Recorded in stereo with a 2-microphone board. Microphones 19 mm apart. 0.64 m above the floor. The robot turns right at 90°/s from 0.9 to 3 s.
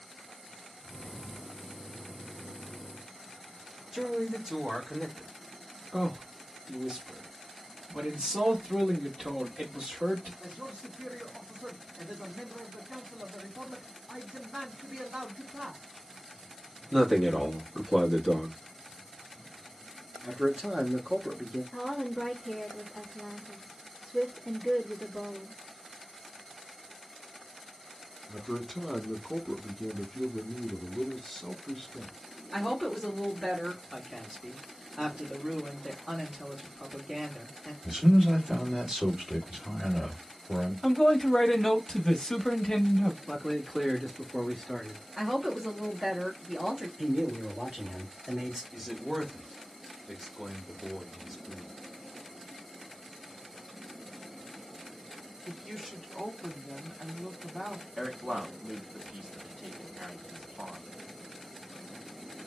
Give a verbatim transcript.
Generally, the two are connected. Oh, he whispered. But in so thrilling a tone, it was hurt. As your superior officer and as a member of the Council of the Republic, I demand to be allowed to pass. Nothing at all, replied the dog. After a time, the culprit began. Tall and bright-haired was Atlantis, swift and good with a bow. After a time, the culprit began to feel the need of a little self-respect. I hope it was a little better, I can't speak, after the ruin, their unintelligent propaganda. And as soon as I found that soapstick was high enough for him. I'm going to write a note to the superintendent of... Luckily it cleared just before we started. I hope it was a little better, the altered... He knew we were watching him. The maids... Is it worth it? Exclaimed the boy in his grief. If you should open them and look about... Eric Blount moved the piece of the tape and carried it to his pawn.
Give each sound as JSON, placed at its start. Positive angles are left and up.
{"t": 3.9, "sound": "a man speaking", "side_deg": -25, "distance_m": 1.5}
{"t": 5.9, "sound": "a man speaking", "side_deg": -50, "distance_m": 1.3}
{"t": 10.4, "sound": "a man speaking", "side_deg": -65, "distance_m": 1.6}
{"t": 16.9, "sound": "a man speaking", "side_deg": -30, "distance_m": 0.9}
{"t": 20.2, "sound": "a man speaking", "side_deg": -45, "distance_m": 0.8}
{"t": 21.7, "sound": "a woman speaking", "side_deg": -20, "distance_m": 1.1}
{"t": 28.3, "sound": "a man speaking", "side_deg": 20, "distance_m": 0.9}
{"t": 32.5, "sound": "a woman speaking", "side_deg": -30, "distance_m": 1.5}
{"t": 33.9, "sound": "a woman speaking", "side_deg": -30, "distance_m": 1.4}
{"t": 37.8, "sound": "a man speaking", "side_deg": -50, "distance_m": 1.7}
{"t": 40.8, "sound": "a man speaking", "side_deg": 40, "distance_m": 0.6}
{"t": 43.3, "sound": "a man speaking", "side_deg": 30, "distance_m": 1.3}
{"t": 45.2, "sound": "a woman speaking", "side_deg": -30, "distance_m": 0.9}
{"t": 47.0, "sound": "a man speaking", "side_deg": -30, "distance_m": 1.6}
{"t": 48.7, "sound": "a man speaking", "side_deg": -30, "distance_m": 0.9}
{"t": 55.5, "sound": "a woman speaking", "side_deg": -30, "distance_m": 1.3}
{"t": 58.0, "sound": "a man speaking", "side_deg": -55, "distance_m": 1.3}